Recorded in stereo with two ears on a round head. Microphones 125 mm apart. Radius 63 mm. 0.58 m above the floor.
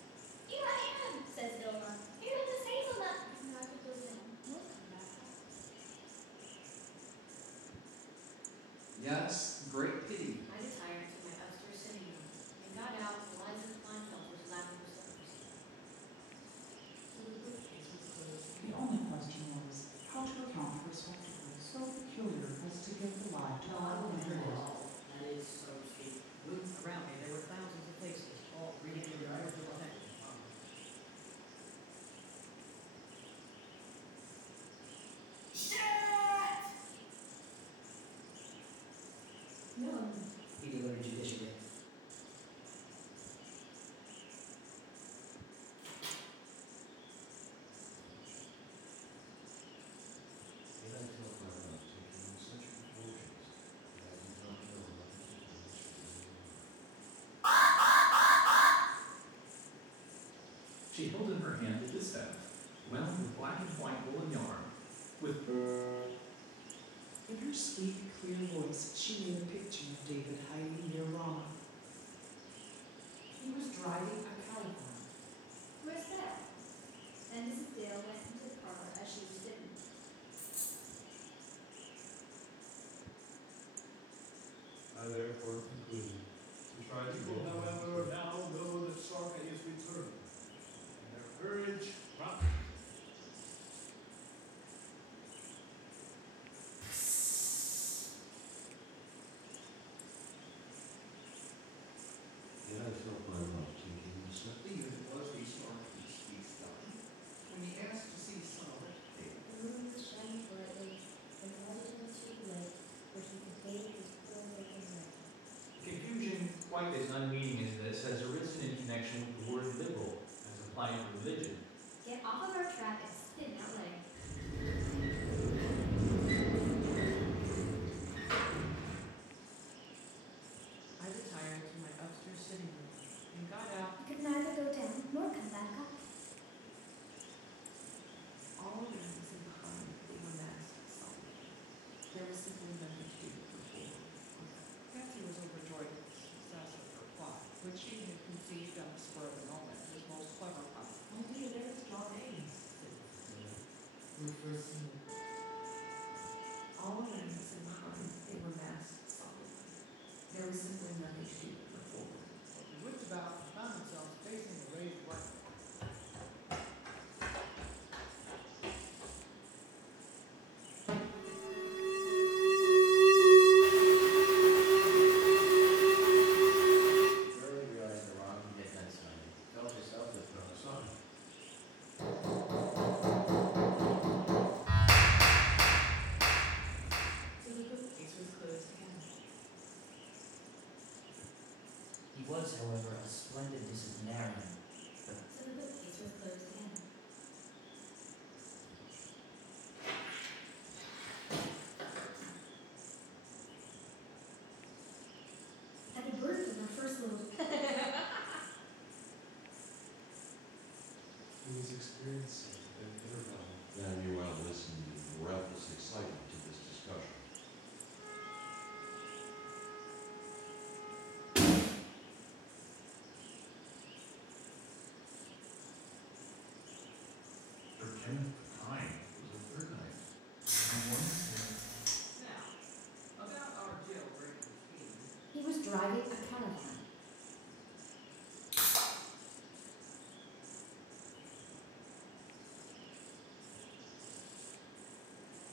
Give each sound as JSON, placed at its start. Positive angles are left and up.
{"t": 0.5, "sound": "a woman speaking", "side_deg": -35, "distance_m": 0.8}
{"t": 3.2, "sound": "a woman speaking", "side_deg": -15, "distance_m": 0.6}
{"t": 8.9, "sound": "a woman speaking", "side_deg": -30, "distance_m": 1.0}
{"t": 10.5, "sound": "a woman speaking", "side_deg": -25, "distance_m": 1.1}
{"t": 17.1, "sound": "a woman speaking", "side_deg": 0, "distance_m": 0.7}
{"t": 18.6, "sound": "a woman speaking", "side_deg": 50, "distance_m": 1.9}
{"t": 23.6, "sound": "a man speaking", "side_deg": 55, "distance_m": 1.2}
{"t": 26.7, "sound": "a man speaking", "side_deg": -10, "distance_m": 0.7}
{"t": 28.9, "sound": "a man speaking", "side_deg": 40, "distance_m": 1.4}
{"t": 35.5, "sound": "a shout", "side_deg": 30, "distance_m": 1.7}
{"t": 39.8, "sound": "a man speaking", "side_deg": -35, "distance_m": 1.0}
{"t": 45.8, "sound": "a microwave", "side_deg": -50, "distance_m": 1.1}
{"t": 50.8, "sound": "a man speaking", "side_deg": -45, "distance_m": 1.9}
{"t": 57.4, "sound": "an alarm", "side_deg": 20, "distance_m": 1.5}
{"t": 60.9, "sound": "a man speaking", "side_deg": 15, "distance_m": 1.0}
{"t": 65.5, "sound": "a piano", "side_deg": -75, "distance_m": 0.6}
{"t": 67.3, "sound": "a woman speaking", "side_deg": -30, "distance_m": 0.8}
{"t": 73.4, "sound": "a woman speaking", "side_deg": 5, "distance_m": 1.6}
{"t": 75.8, "sound": "a woman speaking", "side_deg": 35, "distance_m": 0.9}
{"t": 80.4, "sound": "a dropped coin", "side_deg": 15, "distance_m": 0.6}
{"t": 84.9, "sound": "a man speaking", "side_deg": 50, "distance_m": 2.0}
{"t": 87.1, "sound": "a man speaking", "side_deg": -40, "distance_m": 0.9}
{"t": 92.4, "sound": "breathing", "side_deg": 5, "distance_m": 0.8}
{"t": 96.8, "sound": "a hiss", "side_deg": -15, "distance_m": 1.5}
{"t": 102.6, "sound": "a man speaking", "side_deg": -25, "distance_m": 1.6}
{"t": 104.6, "sound": "a man speaking", "side_deg": -35, "distance_m": 0.9}
{"t": 109.5, "sound": "a woman speaking", "side_deg": 40, "distance_m": 0.7}
{"t": 115.8, "sound": "a man speaking", "side_deg": 20, "distance_m": 1.2}
{"t": 122.0, "sound": "a woman speaking", "side_deg": -30, "distance_m": 1.0}
{"t": 124.1, "sound": "a sliding door", "side_deg": -35, "distance_m": 1.4}
{"t": 131.0, "sound": "a woman speaking", "side_deg": 10, "distance_m": 0.6}
{"t": 134.0, "sound": "a woman speaking", "side_deg": -5, "distance_m": 0.7}
{"t": 138.6, "sound": "a woman speaking", "side_deg": -30, "distance_m": 0.7}
{"t": 144.9, "sound": "a woman speaking", "side_deg": -5, "distance_m": 0.7}
{"t": 151.1, "sound": "a woman speaking", "side_deg": 25, "distance_m": 2.0}
{"t": 155.0, "sound": "a flute", "side_deg": 5, "distance_m": 1.4}
{"t": 156.8, "sound": "a woman speaking", "side_deg": -50, "distance_m": 1.6}
{"t": 162.7, "sound": "a man speaking", "side_deg": -25, "distance_m": 0.6}
{"t": 165.1, "sound": "running footsteps", "side_deg": -30, "distance_m": 0.6}
{"t": 170.9, "sound": "an alarm", "side_deg": -25, "distance_m": 0.7}
{"t": 177.2, "sound": "a man speaking", "side_deg": 25, "distance_m": 1.2}
{"t": 180.3, "sound": "a man speaking", "side_deg": 25, "distance_m": 1.1}
{"t": 182.0, "sound": "hammering", "side_deg": 15, "distance_m": 0.8}
{"t": 184.7, "sound": "a clap", "side_deg": -20, "distance_m": 0.9}
{"t": 187.4, "sound": "a woman speaking", "side_deg": 25, "distance_m": 1.8}
{"t": 192.1, "sound": "a man speaking", "side_deg": -35, "distance_m": 1.7}
{"t": 195.3, "sound": "a woman speaking", "side_deg": 35, "distance_m": 1.6}
{"t": 199.8, "sound": "a squeak", "side_deg": 50, "distance_m": 1.1}
{"t": 205.9, "sound": "a woman speaking", "side_deg": 35, "distance_m": 1.0}
{"t": 207.3, "sound": "laughter", "side_deg": 15, "distance_m": 0.6}
{"t": 211.4, "sound": "a man speaking", "side_deg": -40, "distance_m": 0.9}
{"t": 213.7, "sound": "a man speaking", "side_deg": 35, "distance_m": 2.0}
{"t": 218.0, "sound": "a flute", "side_deg": 20, "distance_m": 0.7}
{"t": 221.3, "sound": "a door slam", "side_deg": -10, "distance_m": 0.7}
{"t": 227.8, "sound": "a man speaking", "side_deg": -35, "distance_m": 1.5}
{"t": 230.5, "sound": "frying", "side_deg": 50, "distance_m": 1.9}
{"t": 232.2, "sound": "a woman speaking", "side_deg": -20, "distance_m": 1.9}
{"t": 235.3, "sound": "a woman speaking", "side_deg": 30, "distance_m": 0.7}
{"t": 238.5, "sound": "a pop", "side_deg": 55, "distance_m": 1.0}